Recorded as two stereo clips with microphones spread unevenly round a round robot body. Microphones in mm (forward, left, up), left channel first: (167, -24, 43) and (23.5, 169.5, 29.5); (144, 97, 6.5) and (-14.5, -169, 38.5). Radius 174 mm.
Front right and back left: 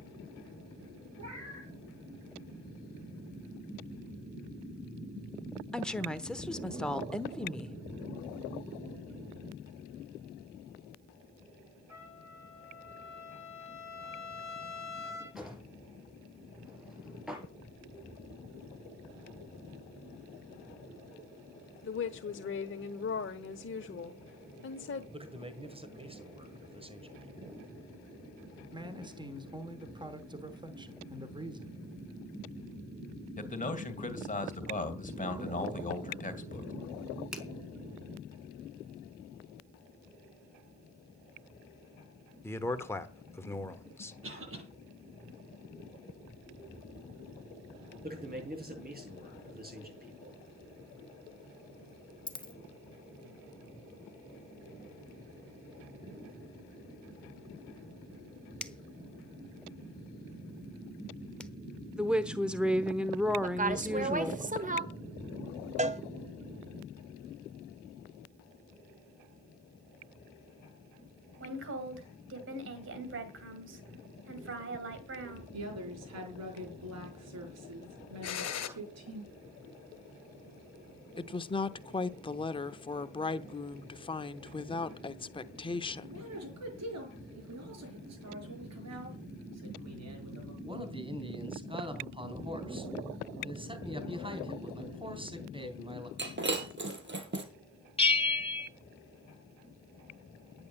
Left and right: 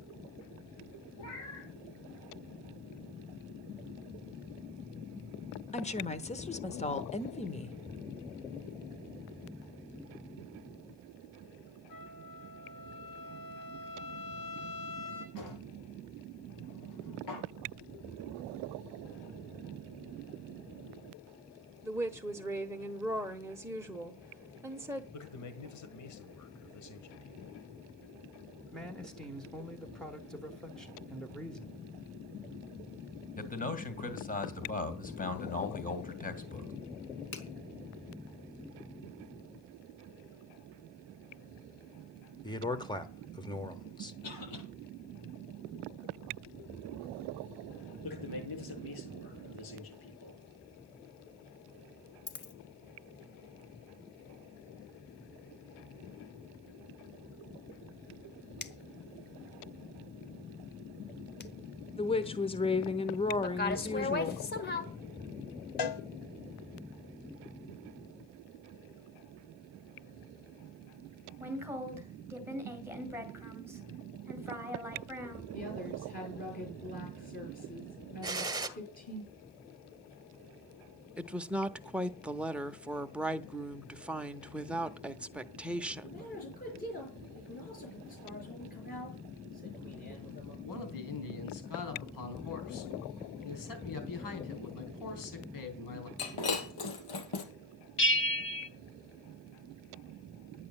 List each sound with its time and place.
1.2 s a cat meowing: 110° left, 4 m
5.7 s a woman speaking: 35° left, 1.1 m
11.9 s a trumpet: 50° left, 7.5 m
15.3 s a drawer: 40° left, 7.5 m
21.8 s a woman speaking: 35° right, 1.2 m
25.1 s a man speaking: 65° left, 1.6 m
28.7 s a man speaking: 125° left, 1.3 m
33.4 s a man speaking: straight ahead, 2.5 m
37.3 s a finger snap: 40° left, 3.5 m
42.4 s a man speaking: 20° left, 1.5 m
44.2 s a cough: 95° left, 9 m
48.0 s a man speaking: 75° left, 9 m
52.3 s a dropped coin: 15° left, 2.5 m
58.6 s a finger snap: 35° left, 1.1 m
62.0 s a woman speaking: 55° left, 0.9 m
63.4 s a woman speaking: 95° left, 1.6 m
65.8 s a cowbell: 65° left, 1.3 m
71.4 s a woman speaking: 155° left, 2.5 m
75.5 s a woman speaking: 125° left, 5.5 m
78.2 s a gunshot: 45° right, 1.9 m
81.2 s a woman speaking: 25° right, 0.8 m
86.0 s a man speaking: 125° left, 6 m
90.6 s a man speaking: 60° left, 3.5 m
96.2 s breaking glass: 85° left, 2.5 m
98.0 s a bell: 15° left, 2.5 m